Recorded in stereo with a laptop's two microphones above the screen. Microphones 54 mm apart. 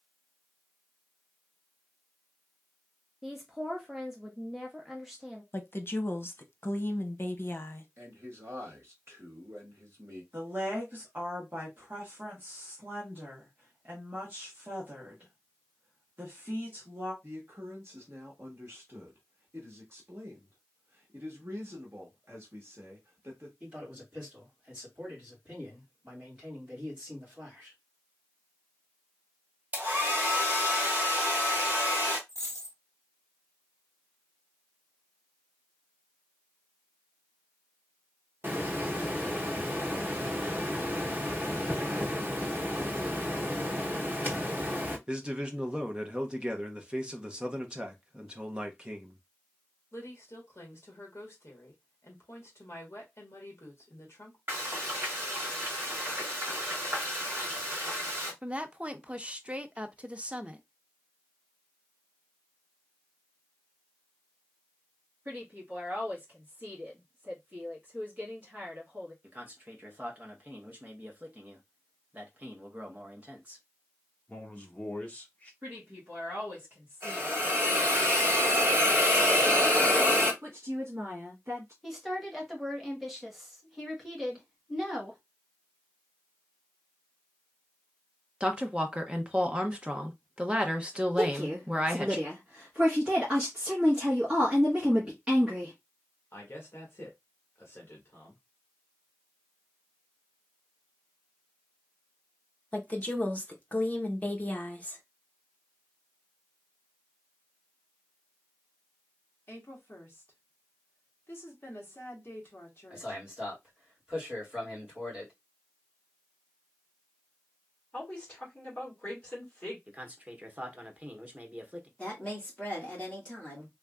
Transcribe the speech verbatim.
These poor friends would never understand. Like the jewels that gleam in baby eyes. And his eyes, too, and his meat. The legs are by preference slender and much feathered. The feet lock. The occurrence is now understood. It is explained. It is reasonable, as we say, that the... He thought it was a pistol and supported his opinion by maintaining that he had seen the flash. His division alone had held together in the face of the southern attack until night came. Liddy still clings to her ghost theory and points to my wet and muddy boots in the trunk. From that point, push straight up to the summit. Pretty people are always conceited, said Felix, who was getting tired of holding. You concentrate your thought on a pain which may be afflicting you. That pain will grow more intense. Mona's voice. Pretty people are always conceited. Which do you admire? That he started at the word ambitious. He repeated, no. Doctor Walker and Paul Armstrong, the latter still lame, where I had... Lydia. For if you did, I should certainly tell you all, and the Wickham would be angry. I guess that's it, assented Tom. Like the jewels that gleam in baby eyes. April first. This has been a sad day to our church. I saw him stop, push her from him toward it. Always talking about grapes and figs. You concentrate your thought on a pain which may be afflicting. That may spread at any time.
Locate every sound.
3.2 s a woman speaking: 5° right (ahead or behind), 0.6 m
5.5 s a woman speaking: 45° left (ahead or behind), 0.8 m
8.0 s a man speaking: 50° right (ahead or behind), 1.7 m
10.3 s a woman speaking: 40° right (ahead or behind), 1.4 m
17.2 s a man speaking: 45° right (ahead or behind), 1.2 m
23.6 s a man speaking: 25° right (ahead or behind), 2.5 m
29.7 s a hair dryer: 35° right (ahead or behind), 1.1 m
32.3 s a dropped coin: 70° right (ahead or behind), 1.4 m
38.4 s a hiss: 35° right (ahead or behind), 1.0 m
45.1 s a man speaking: 20° right (ahead or behind), 0.7 m
49.9 s a woman speaking: 50° left (ahead or behind), 1.5 m
54.5 s frying: 40° right (ahead or behind), 1.9 m
58.4 s a woman speaking: 20° right (ahead or behind), 0.6 m
65.2 s a woman speaking: 35° right (ahead or behind), 1.7 m
69.2 s a man speaking: 30° right (ahead or behind), 1.0 m
74.3 s a man speaking: 25° left (ahead or behind), 1.0 m
75.6 s a woman speaking: 25° right (ahead or behind), 1.9 m
77.0 s a hiss: 55° right (ahead or behind), 2 m
80.4 s a woman speaking: 65° right (ahead or behind), 1.6 m
81.8 s a woman speaking: 5° right (ahead or behind), 1.1 m
88.4 s a woman speaking: 20° right (ahead or behind), 0.7 m
91.2 s a woman speaking: 20° right (ahead or behind), 1.4 m
96.3 s a man speaking: 45° left (ahead or behind), 1.2 m
102.7 s a woman speaking: 30° left (ahead or behind), 0.9 m
109.5 s a woman speaking: 40° left (ahead or behind), 1.4 m
112.9 s a man speaking: 20° right (ahead or behind), 2.5 m
117.9 s a woman speaking: 20° left (ahead or behind), 2 m
119.9 s a man speaking: 30° right (ahead or behind), 0.9 m
122.0 s a woman speaking: 25° left (ahead or behind), 1.8 m